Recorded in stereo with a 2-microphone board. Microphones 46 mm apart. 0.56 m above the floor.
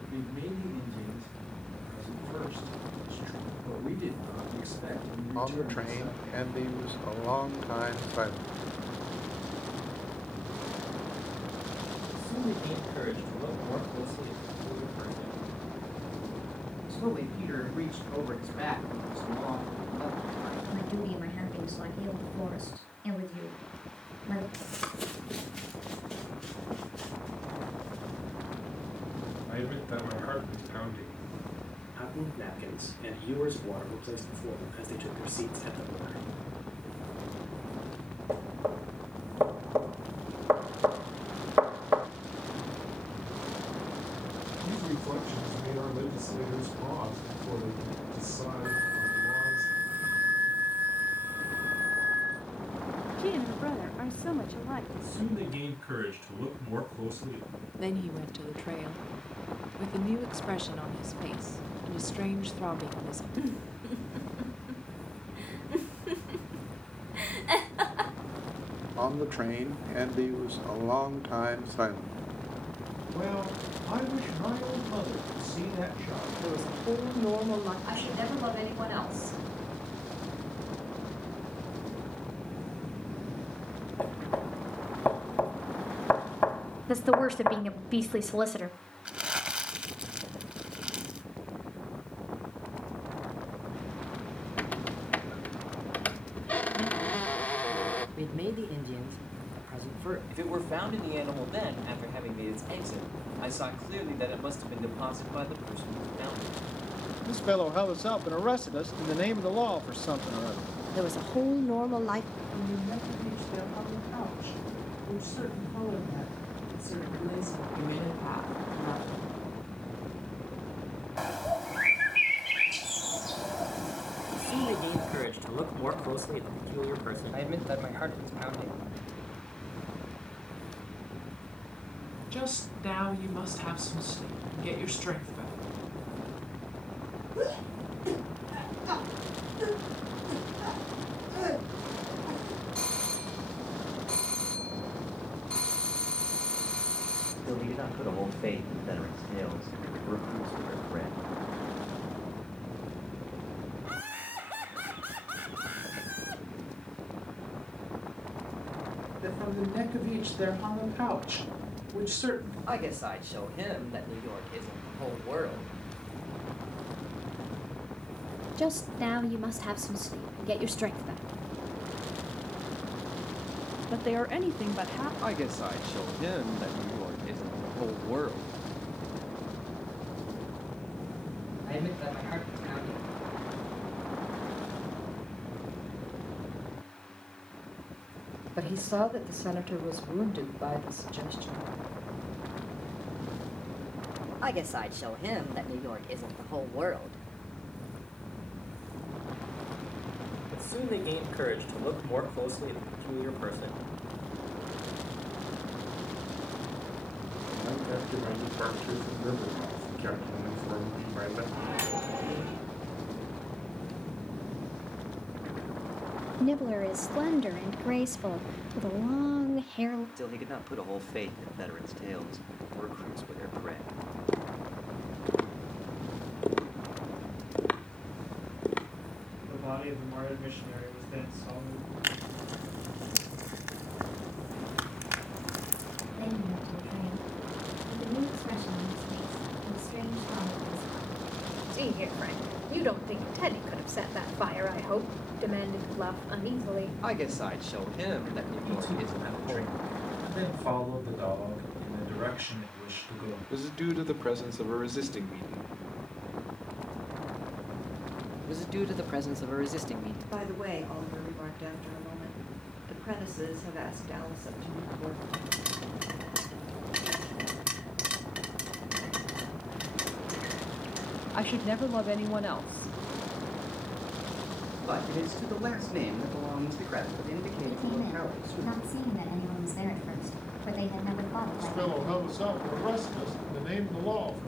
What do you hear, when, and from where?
0.1 s a man speaking: 55° right (ahead or behind), 7 m
5.3 s a man speaking: 35° left (ahead or behind), 1.0 m
12.1 s a man speaking: 50° left (ahead or behind), 4.5 m
16.9 s a man speaking: 15° left (ahead or behind), 6.5 m
20.7 s a woman speaking: 25° left (ahead or behind), 7 m
24.5 s running footsteps: 5° left (ahead or behind), 1.4 m
29.5 s a man speaking: 35° left (ahead or behind), 7 m
32.0 s a man speaking: 35° left (ahead or behind), 6 m
38.3 s knocking: 65° right (ahead or behind), 2.5 m
44.6 s a man speaking: 75° right (ahead or behind), 4 m
48.6 s a flute: 40° right (ahead or behind), 0.5 m
53.2 s a woman speaking: 30° left (ahead or behind), 0.8 m
54.9 s a man speaking: 75° right (ahead or behind), 7.5 m
57.8 s a woman speaking: 10° left (ahead or behind), 1.1 m
63.4 s a giggle: 35° right (ahead or behind), 1.7 m
69.0 s a man speaking: 45° right (ahead or behind), 1.3 m
73.1 s a man speaking: 40° right (ahead or behind), 4.5 m
76.4 s a woman speaking: 30° right (ahead or behind), 3 m
77.8 s a woman speaking: 75° right (ahead or behind), 6.5 m
84.0 s knocking: 40° left (ahead or behind), 1.2 m
86.9 s a woman speaking: 5° left (ahead or behind), 1.6 m
89.0 s crumpling: 25° right (ahead or behind), 0.8 m
94.6 s a squeak: 35° left (ahead or behind), 0.6 m
98.2 s a man speaking: 45° right (ahead or behind), 1.6 m
100.3 s a man speaking: 70° right (ahead or behind), 2.5 m
107.3 s a man speaking: 20° left (ahead or behind), 0.8 m
111.0 s a woman speaking: centre (ahead or behind), 0.7 m
112.3 s a woman speaking: 50° left (ahead or behind), 4 m
117.8 s a woman speaking: 70° left (ahead or behind), 2.5 m
121.2 s a bird: 5° right (ahead or behind), 1.0 m
124.3 s a man speaking: 65° left (ahead or behind), 1.6 m
127.3 s a man speaking: 50° right (ahead or behind), 2 m
132.3 s a woman speaking: 15° left (ahead or behind), 4.5 m
137.3 s a shout: 80° right, 6.5 m
142.8 s a doorbell: 20° left (ahead or behind), 1.0 m
147.4 s a man speaking: 25° left (ahead or behind), 2.5 m
153.8 s laughter: 50° right (ahead or behind), 2 m
159.2 s a woman speaking: 65° right (ahead or behind), 8 m
162.7 s a woman speaking: 50° right (ahead or behind), 3 m
168.6 s a woman speaking: 30° right (ahead or behind), 0.8 m
173.9 s a woman speaking: centre (ahead or behind), 0.6 m
175.2 s a woman speaking: 10° right (ahead or behind), 0.6 m
181.7 s a man speaking: 10° right (ahead or behind), 5.5 m
188.6 s a woman speaking: 45° right (ahead or behind), 2 m
194.4 s a woman speaking: 50° right (ahead or behind), 1.3 m
200.5 s a man speaking: 55° left (ahead or behind), 2.5 m
207.5 s a man speaking: 65° right (ahead or behind), 8 m
211.5 s a microwave: 80° right, 4.5 m
216.4 s a woman speaking: 10° right (ahead or behind), 0.6 m
220.2 s a man speaking: 5° left (ahead or behind), 1.5 m
224.3 s tapping: 30° left (ahead or behind), 1.0 m
229.5 s a man speaking: 80° right, 5.5 m
232.0 s tearing paper: 70° right (ahead or behind), 1.1 m
236.2 s a woman speaking: 60° right (ahead or behind), 6 m
241.7 s a woman speaking: 60° right (ahead or behind), 2 m
247.0 s a woman speaking: 15° right (ahead or behind), 2 m
248.6 s a man speaking: 70° right (ahead or behind), 8 m
253.5 s a man speaking: 15° right (ahead or behind), 1.9 m
258.5 s a man speaking: 5° right (ahead or behind), 1.2 m
260.3 s a woman speaking: 40° right (ahead or behind), 2.5 m
265.3 s a pop: 25° right (ahead or behind), 1.1 m
271.3 s a woman speaking: 35° left (ahead or behind), 0.7 m
274.9 s a man speaking: 60° right (ahead or behind), 5 m
277.6 s a woman speaking: 70° left (ahead or behind), 2.5 m
281.5 s a man speaking: centre (ahead or behind), 3.5 m